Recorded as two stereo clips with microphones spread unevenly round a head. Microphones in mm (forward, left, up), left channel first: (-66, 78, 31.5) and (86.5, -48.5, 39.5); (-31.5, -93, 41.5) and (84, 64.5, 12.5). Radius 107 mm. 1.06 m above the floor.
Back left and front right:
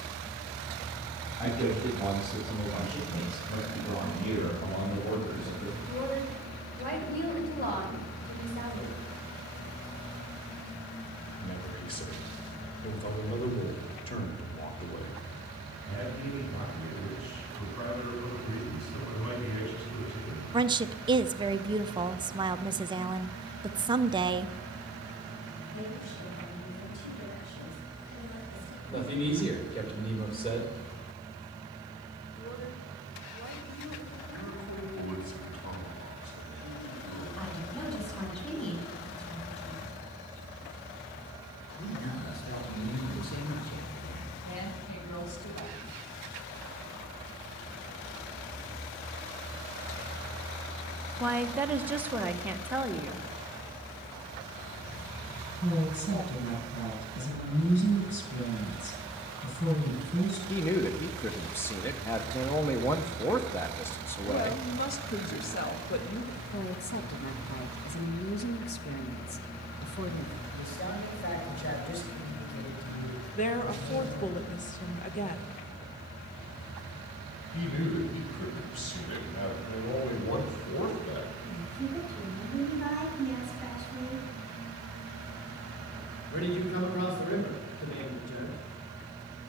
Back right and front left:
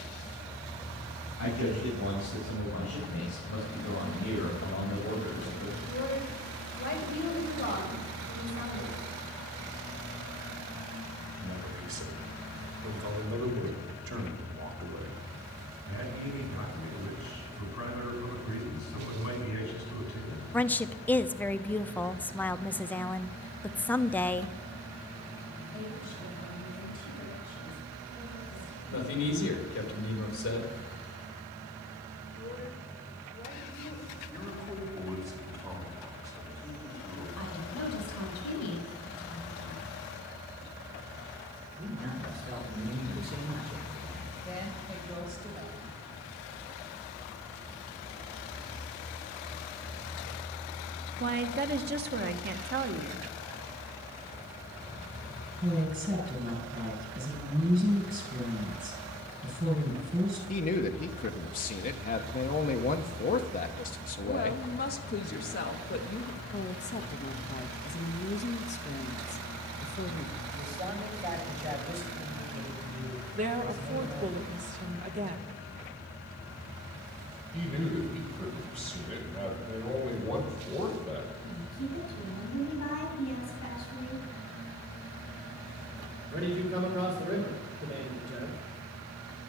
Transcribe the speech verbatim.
I judged it once that some of my shipmates must be drawn near along the borders of the Lord, like wheel in the rock, and sounded. Never, he said, but without another word, he turned and walked away. Had even not which the private river reasons that we might be anxious to attend. Friendship is very beautiful, smiled Missus Allen, but someday. Nothing easier, Captain Nemo said. Why, that is just what I can't tell you. He'll accept in that part as an amusing experience. Before he first... He knew that he couldn't have seen it, had been only one-fourth that distance away. Well, you must please yourself, but you... He'll accept in that part as an amusing experience. Before he... The stunning fact which I just communicated to you... There, a fourth bullet missed him again. He knew that he couldn't have seen it, had been only one-fourth that. Keep it to moving by, yes, Patchwork. Where did you come across the river? The man returned.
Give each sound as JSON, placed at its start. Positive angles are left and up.
{"t": 1.4, "sound": "a man speaking", "azimuth_deg": -140, "distance_m": 5.5}
{"t": 5.9, "sound": "a woman speaking", "azimuth_deg": -170, "distance_m": 5.0}
{"t": 11.4, "sound": "a man speaking", "azimuth_deg": 90, "distance_m": 2.5}
{"t": 15.8, "sound": "a man speaking", "azimuth_deg": -155, "distance_m": 9.0}
{"t": 20.5, "sound": "a woman speaking", "azimuth_deg": -35, "distance_m": 0.6}
{"t": 25.7, "sound": "a woman speaking", "azimuth_deg": 165, "distance_m": 6.0}
{"t": 28.9, "sound": "a man speaking", "azimuth_deg": -155, "distance_m": 4.0}
{"t": 32.4, "sound": "a woman speaking", "azimuth_deg": 175, "distance_m": 3.5}
{"t": 34.3, "sound": "a man speaking", "azimuth_deg": 130, "distance_m": 5.5}
{"t": 37.4, "sound": "a woman speaking", "azimuth_deg": -135, "distance_m": 8.0}
{"t": 41.8, "sound": "a man speaking", "azimuth_deg": 100, "distance_m": 4.0}
{"t": 44.4, "sound": "a woman speaking", "azimuth_deg": 140, "distance_m": 4.0}
{"t": 51.2, "sound": "a woman speaking", "azimuth_deg": 40, "distance_m": 1.1}
{"t": 55.6, "sound": "a woman speaking", "azimuth_deg": 110, "distance_m": 5.0}
{"t": 60.5, "sound": "a man speaking", "azimuth_deg": -150, "distance_m": 0.9}
{"t": 64.2, "sound": "a woman speaking", "azimuth_deg": -175, "distance_m": 1.3}
{"t": 66.5, "sound": "a woman speaking", "azimuth_deg": 175, "distance_m": 1.2}
{"t": 70.5, "sound": "a man speaking", "azimuth_deg": 110, "distance_m": 4.5}
{"t": 73.3, "sound": "a woman speaking", "azimuth_deg": 95, "distance_m": 1.2}
{"t": 77.5, "sound": "a man speaking", "azimuth_deg": 150, "distance_m": 5.0}
{"t": 81.4, "sound": "a woman speaking", "azimuth_deg": -140, "distance_m": 8.5}
{"t": 86.3, "sound": "a man speaking", "azimuth_deg": 110, "distance_m": 3.5}